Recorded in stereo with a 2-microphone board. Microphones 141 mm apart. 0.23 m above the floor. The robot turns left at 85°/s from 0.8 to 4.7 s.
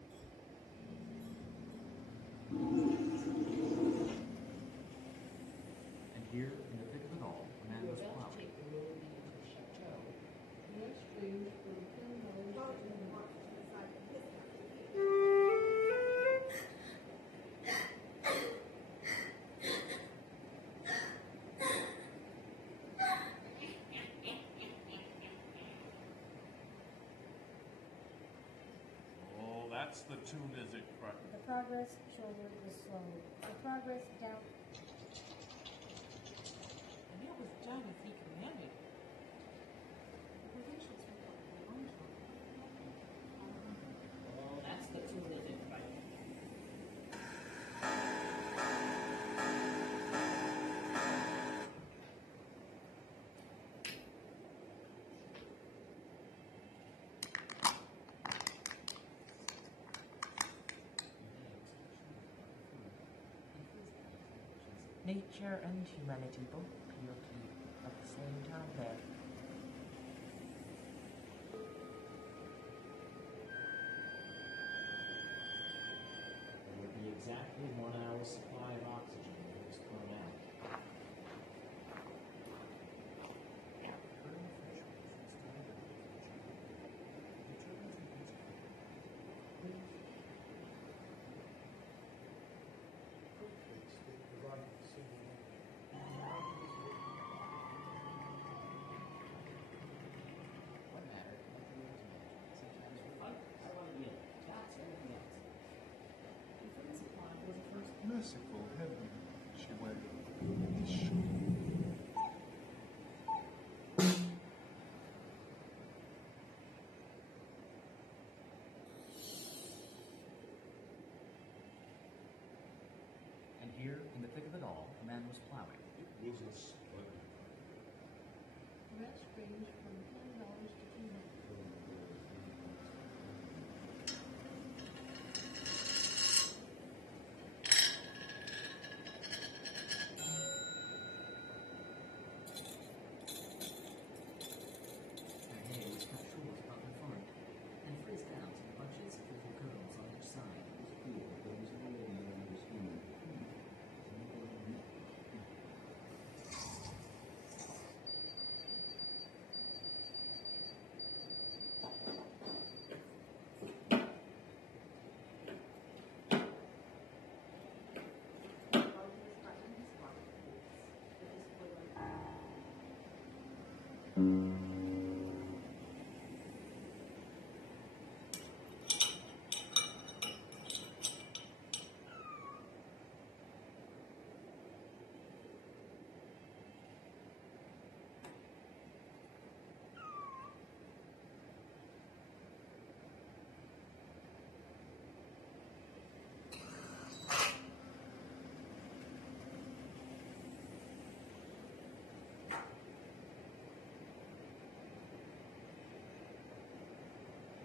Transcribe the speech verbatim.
And here, in the thick of it all, Amanda's plowing. Take the road into the chateau. Next thing for the Oh, that's the tune, is it? The progress shoulder was slow. The progress down. And it was done as he commanded. Oh, that's the tune, is it? Right. Nature and humanity both appear to be at the same time there. There would be exactly one hour's supply of oxygen that was thrown out. What matter? Nothing else matters. Sometimes we're fun. I want to be in. That's everything else. The food supply was the first. Merciful heaven, she wailed. And here, in the thick of it all, a man was plowing. It was a splendid. Rest ranged from ten dollars to two dollars. Their hay was cut short about the front and frizzed out in bunches of little girls on each side. It was cool, but there was no way to understand.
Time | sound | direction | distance
0.1 | a cough | 55° right (ahead or behind) | 6.5 m
2.5 | a splash | 140° left | 3 m
6.1 | a man speaking | 15° left (ahead or behind) | 1.7 m
7.7 | a woman speaking | 60° right (ahead or behind) | 3.5 m
10.7 | a woman speaking | 80° right | 5.5 m
12.6 | a woman speaking | 60° right (ahead or behind) | 5 m
14.9 | a flute | 75° left (ahead or behind) | 1.2 m
16.5 | crying | 60° left (ahead or behind) | 2.5 m
23.4 | laughter | 55° right (ahead or behind) | 3 m
29.1 | a man speaking | centre (ahead or behind) | 1.1 m
31.2 | a woman speaking | 30° left (ahead or behind) | 1.0 m
33.4 | a clap | 65° left (ahead or behind) | 4 m
34.7 | typing on a keyboard | 50° right (ahead or behind) | 3.5 m
37.1 | a woman speaking | 40° left (ahead or behind) | 1.2 m
40.4 | a woman speaking | 30° right (ahead or behind) | 1.9 m
44.2 | a man speaking | 65° right (ahead or behind) | 3.5 m
47.1 | a chime | 5° right (ahead or behind) | 1.3 m
51.8 | a crack | 45° left (ahead or behind) | 3.5 m
57.2 | crushing | 20° left (ahead or behind) | 0.8 m
61.2 | a man speaking | 45° right (ahead or behind) | 3.5 m
65.0 | a woman speaking | centre (ahead or behind) | 1.0 m
71.5 | a bell | 5° right (ahead or behind) | 0.5 m
73.4 | a flute | 80° right | 6 m
76.6 | a man speaking | 50° right (ahead or behind) | 5 m
80.6 | footsteps | 10° left (ahead or behind) | 1.7 m
84.1 | a man speaking | 20° right (ahead or behind) | 1.3 m
89.6 | a man speaking | 65° right (ahead or behind) | 4.5 m
93.4 | a man speaking | 35° right (ahead or behind) | 4 m
95.9 | a clap | 75° left (ahead or behind) | 5 m
100.9 | a man speaking | 40° left (ahead or behind) | 1.4 m
102.9 | a man speaking | 55° left (ahead or behind) | 2.5 m
106.6 | a woman speaking | 80° right | 6 m
108.0 | a man speaking | 5° left (ahead or behind) | 0.9 m
110.4 | breathing | 70° left (ahead or behind) | 2 m
112.2 | a doorbell | 15° left (ahead or behind) | 1.5 m
114.0 | a snare drum | 10° right (ahead or behind) | 1.8 m
118.9 | laughter | 40° left (ahead or behind) | 2 m
123.6 | a man speaking | 15° left (ahead or behind) | 1.0 m
126.0 | a man speaking | 75° right (ahead or behind) | 4.5 m
128.9 | a woman speaking | 10° left (ahead or behind) | 1.5 m
131.4 | a man speaking | 60° left (ahead or behind) | 6.5 m
134.1 | a dropped coin | 10° right (ahead or behind) | 1.7 m
140.2 | a bell | 80° left | 6.5 m
142.5 | a clink | 5° right (ahead or behind) | 0.9 m
145.5 | a man speaking | 15° right (ahead or behind) | 2.5 m
150.7 | a man speaking | 40° left (ahead or behind) | 2.5 m
156.1 | chewing | 70° left (ahead or behind) | 4 m
158.1 | an alarm clock | 50° right (ahead or behind) | 4 m
162.9 | a drawer | 80° right | 1.8 m
168.9 | a woman speaking | 15° left (ahead or behind) | 2.5 m
172.0 | a piano | 20° left (ahead or behind) | 0.8 m
174.2 | a piano | 40° left (ahead or behind) | 0.8 m
178.3 | a rattle | 45° left (ahead or behind) | 1.5 m
182.1 | a cat meowing | 20° right (ahead or behind) | 2 m
188.2 | boiling | 45° left (ahead or behind) | 2 m
190.0 | a cat meowing | 20° right (ahead or behind) | 0.9 m
196.5 | a camera shutter | 30° left (ahead or behind) | 2.5 m
202.5 | a splash | 60° left (ahead or behind) | 3 m